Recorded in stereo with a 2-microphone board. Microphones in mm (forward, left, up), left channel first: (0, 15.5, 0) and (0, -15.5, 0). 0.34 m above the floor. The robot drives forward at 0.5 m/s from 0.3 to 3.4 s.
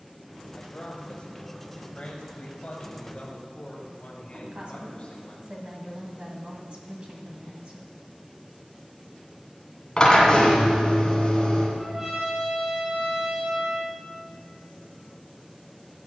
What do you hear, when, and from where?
0.5 s a man speaking: 50° left (ahead or behind), 1.4 m; by 5.3 s 40° left (ahead or behind), 1.8 m
4.3 s a woman speaking: 40° right (ahead or behind), 2 m
10.0 s a drill: 25° left (ahead or behind), 3 m
11.8 s a trumpet: 20° right (ahead or behind), 3 m